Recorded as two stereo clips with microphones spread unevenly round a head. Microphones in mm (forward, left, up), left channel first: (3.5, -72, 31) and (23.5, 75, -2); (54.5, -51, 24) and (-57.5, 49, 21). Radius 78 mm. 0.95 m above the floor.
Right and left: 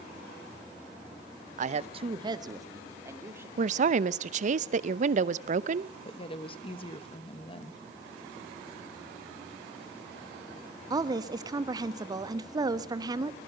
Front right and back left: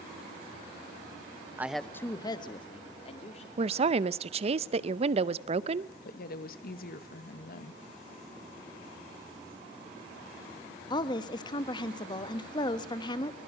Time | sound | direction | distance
1.6 | a man speaking | 60° left | 0.7 m
3.6 | a woman speaking | 95° left | 0.7 m
6.0 | a woman speaking | 40° right | 1.3 m
10.9 | a woman speaking | 20° left | 1.1 m